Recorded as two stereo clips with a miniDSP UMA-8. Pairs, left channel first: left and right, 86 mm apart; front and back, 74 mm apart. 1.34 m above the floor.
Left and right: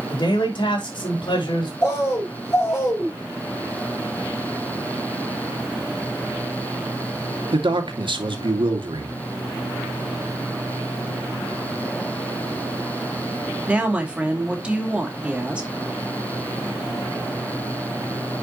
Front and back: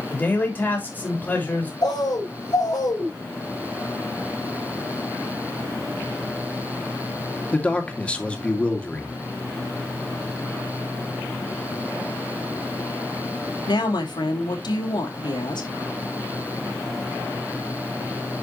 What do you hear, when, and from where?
0.1 s a man speaking: 65° left, 3.5 m
1.8 s a bird: 30° left, 5 m
7.5 s a man speaking: 75° right, 2.0 m
13.7 s a woman speaking: 15° right, 2.5 m